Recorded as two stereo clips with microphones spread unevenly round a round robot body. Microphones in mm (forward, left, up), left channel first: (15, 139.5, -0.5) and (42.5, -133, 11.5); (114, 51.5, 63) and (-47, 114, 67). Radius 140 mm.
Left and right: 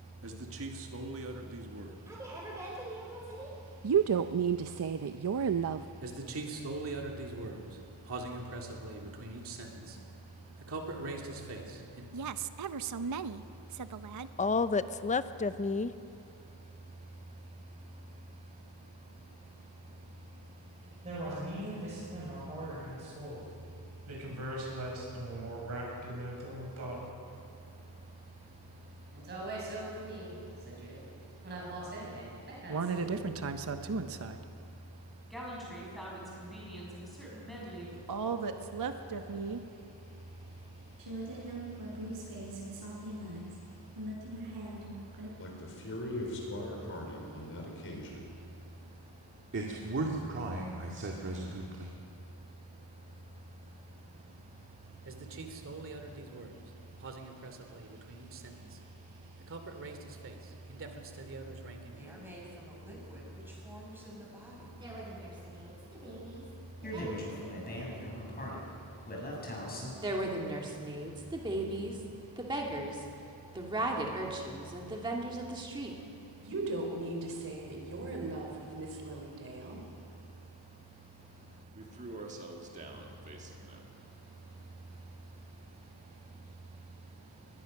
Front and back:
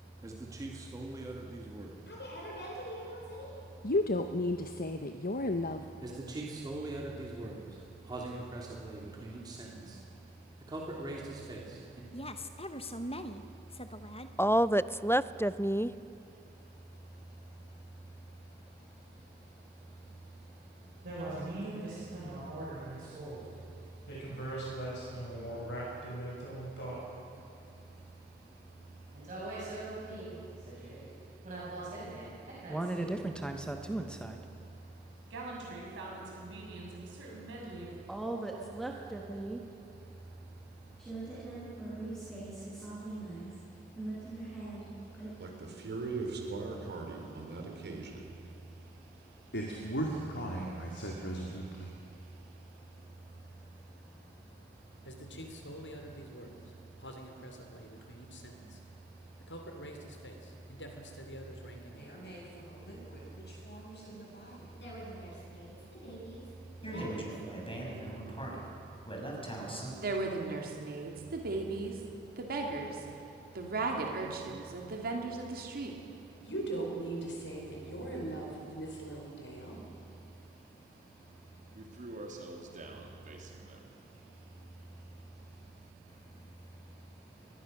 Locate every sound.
0.2 s a man speaking: 125° right, 2 m
2.1 s a woman speaking: 5° right, 3.5 m
3.8 s a woman speaking: 50° right, 0.6 m
6.0 s a man speaking: 130° right, 3 m
12.1 s a woman speaking: 75° right, 0.9 m
14.4 s a woman speaking: 50° left, 0.6 m
21.0 s a man speaking: 150° right, 5 m
24.1 s a man speaking: 55° right, 7 m
29.1 s a woman speaking: 140° right, 7 m
32.7 s a man speaking: 105° right, 1.3 m
35.3 s a woman speaking: 175° right, 6.5 m
38.1 s a woman speaking: 110° right, 1.1 m
41.0 s a woman speaking: 110° right, 9.5 m
45.4 s a man speaking: 145° left, 4.5 m
49.5 s a man speaking: 35° right, 2 m
55.0 s a man speaking: 40° right, 2.5 m
61.9 s a woman speaking: straight ahead, 7.5 m
64.8 s a woman speaking: 10° right, 9 m
66.8 s a man speaking: 40° left, 7 m
70.0 s a woman speaking: 160° right, 2.5 m
76.4 s a woman speaking: 40° right, 5 m
81.8 s a man speaking: 150° right, 2.5 m